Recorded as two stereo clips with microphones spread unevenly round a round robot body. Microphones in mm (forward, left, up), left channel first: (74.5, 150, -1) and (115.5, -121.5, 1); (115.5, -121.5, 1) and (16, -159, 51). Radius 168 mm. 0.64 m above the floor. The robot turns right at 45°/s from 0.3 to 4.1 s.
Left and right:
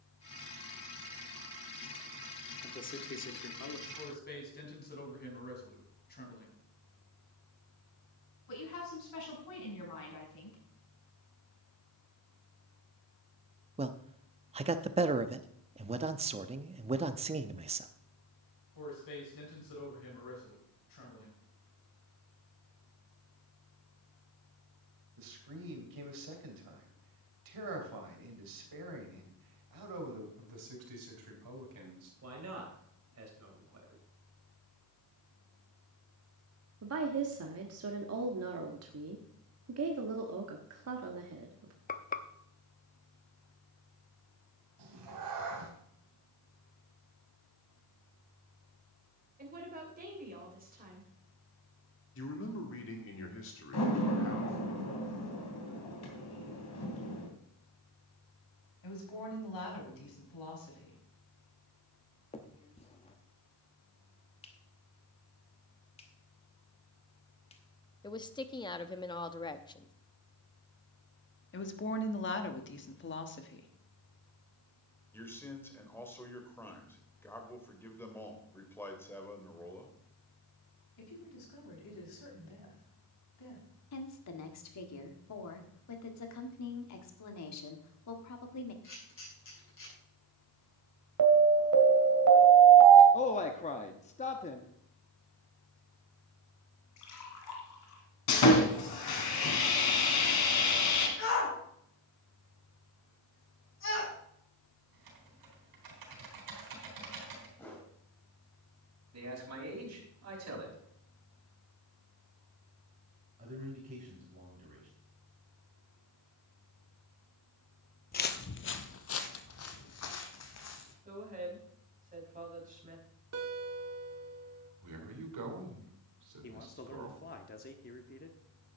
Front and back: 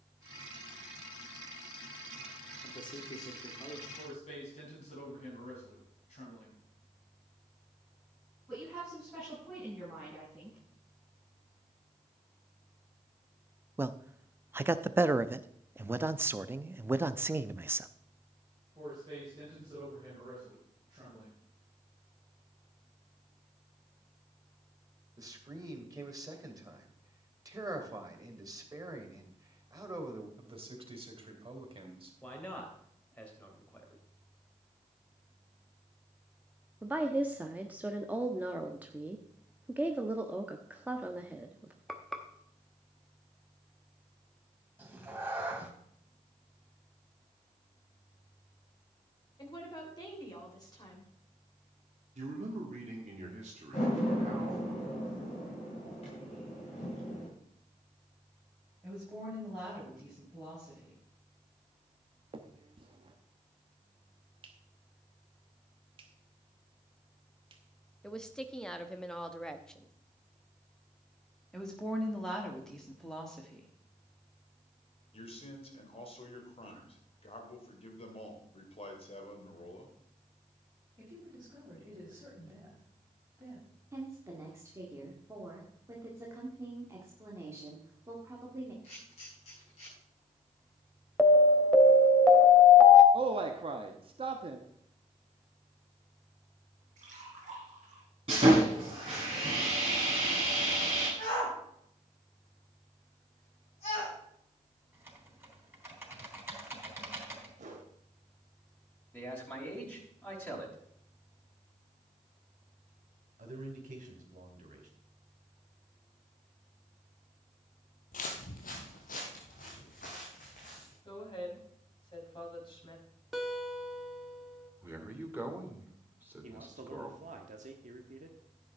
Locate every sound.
2.6 s a man speaking: 30° left, 1.5 m; by 3.9 s 85° left, 1.5 m
4.0 s a man speaking: 35° left, 4 m; by 6.6 s 40° left, 4 m
8.5 s a woman speaking: 110° left, 6 m
13.8 s a man speaking: 50° right, 0.6 m
18.8 s a man speaking: 125° left, 3.5 m
25.2 s a man speaking: 95° right, 3 m
30.4 s a man speaking: 115° right, 3.5 m
32.2 s a man speaking: 50° right, 3.5 m
36.8 s a woman speaking: 65° right, 1.2 m
41.9 s frying: 60° left, 0.8 m
44.8 s a cat meowing: 85° right, 2.5 m
49.4 s a woman speaking: 20° right, 3.5 m
52.1 s a man speaking: 145° left, 1.9 m
53.7 s a door slam: 70° left, 3.5 m
58.8 s a woman speaking: 110° left, 4.5 m
62.3 s a finger snap: 145° left, 0.9 m
68.0 s a woman speaking: 35° left, 0.8 m
71.5 s a woman speaking: 75° left, 1.3 m
75.1 s a man speaking: 15° left, 2.5 m
81.0 s a woman speaking: 120° left, 5 m
83.9 s a woman speaking: 110° left, 1.6 m
88.8 s a camera shutter: 55° left, 7 m
91.2 s an alarm: 60° right, 2 m
93.1 s a man speaking: 145° left, 0.8 m
97.0 s a splash: 150° left, 2 m
98.3 s sawing: 130° left, 2.5 m
101.2 s a shout: 55° left, 7 m
104.9 s typing on a keyboard: 85° right, 4 m
107.6 s a whoosh: 175° right, 1.2 m
109.1 s a man speaking: 50° right, 4 m
113.4 s a man speaking: 150° right, 2.5 m
118.1 s footsteps: 45° left, 0.9 m; by 121.0 s 70° left, 2 m
121.0 s a woman speaking: 20° right, 4.5 m
123.3 s a guitar: 55° right, 2.0 m
124.8 s a man speaking: 75° right, 3 m
126.4 s a man speaking: 155° left, 1.0 m